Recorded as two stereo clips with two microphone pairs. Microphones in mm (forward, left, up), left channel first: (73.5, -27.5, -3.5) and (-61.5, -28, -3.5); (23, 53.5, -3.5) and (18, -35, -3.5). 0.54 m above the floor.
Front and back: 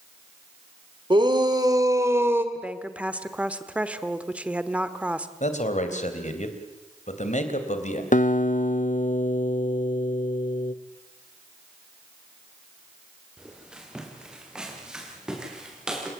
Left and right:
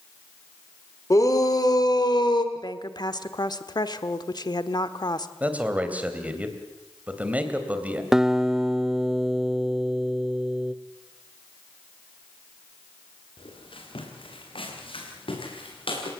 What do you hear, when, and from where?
1.1 s a shout: 130° left, 2.5 m; by 2.5 s 105° left, 2.5 m
2.5 s a woman speaking: 100° left, 1.2 m
5.4 s a man speaking: 20° right, 3.5 m
8.1 s a guitar: 5° right, 0.7 m
13.4 s footsteps: 95° left, 5 m